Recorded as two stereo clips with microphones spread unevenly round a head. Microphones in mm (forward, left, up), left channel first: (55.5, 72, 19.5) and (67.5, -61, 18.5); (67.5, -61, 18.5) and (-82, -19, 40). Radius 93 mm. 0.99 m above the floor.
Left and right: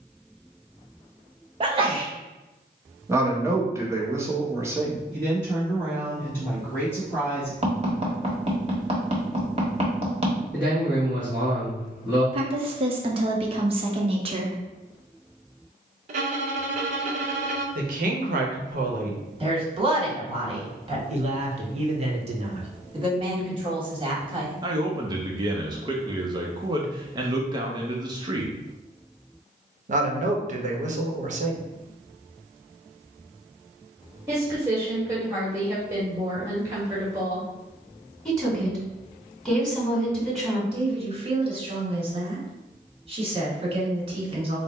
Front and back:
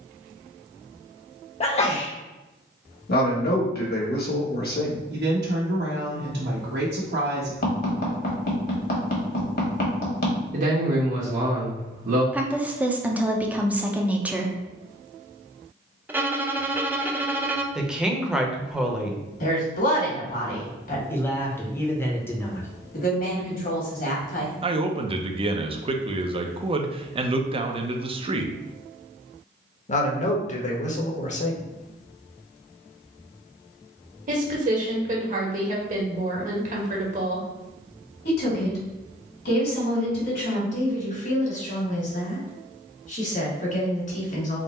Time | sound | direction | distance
1.6 | a sneeze | 45° right | 0.6 m
3.1 | a man speaking | 15° right | 1.3 m
5.1 | a woman speaking | 170° left | 1.2 m
7.6 | tapping | 40° right | 1.4 m
10.5 | a man speaking | 165° right | 1.2 m
12.3 | a woman speaking | 110° right | 0.7 m
16.1 | a violin | 115° right | 0.6 m
17.8 | a woman speaking | 105° right | 0.8 m
19.4 | a woman speaking | 35° right | 1.9 m
21.1 | a man speaking | 80° right | 1.0 m
22.9 | a woman speaking | 35° right | 1.7 m
24.6 | a man speaking | 140° right | 0.6 m
29.9 | a man speaking | 55° right | 1.0 m
34.3 | a woman speaking | 160° right | 1.4 m
38.2 | a woman speaking | 10° left | 1.7 m
40.7 | a woman speaking | 40° right | 1.9 m